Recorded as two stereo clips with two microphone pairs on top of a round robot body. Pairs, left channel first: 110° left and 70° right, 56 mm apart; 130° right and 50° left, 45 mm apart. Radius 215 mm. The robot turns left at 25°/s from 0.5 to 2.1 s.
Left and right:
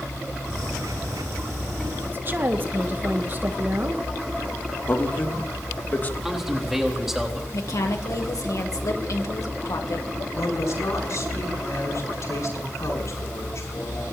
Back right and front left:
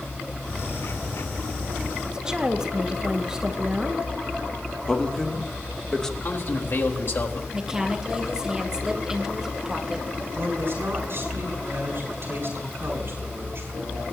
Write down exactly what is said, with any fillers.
It's child's play to find your stuff around. Pumpkin Constantine availed himself. Mechanically, his hand slipped into his pocket. One does not speak as a taste of colors.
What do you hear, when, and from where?
2.0 s a woman speaking: 30° right, 1.7 m
4.9 s a man speaking: 160° left, 2 m
6.2 s a man speaking: 155° right, 3.5 m
7.5 s a woman speaking: 125° left, 2.5 m
10.3 s a woman speaking: 80° left, 7 m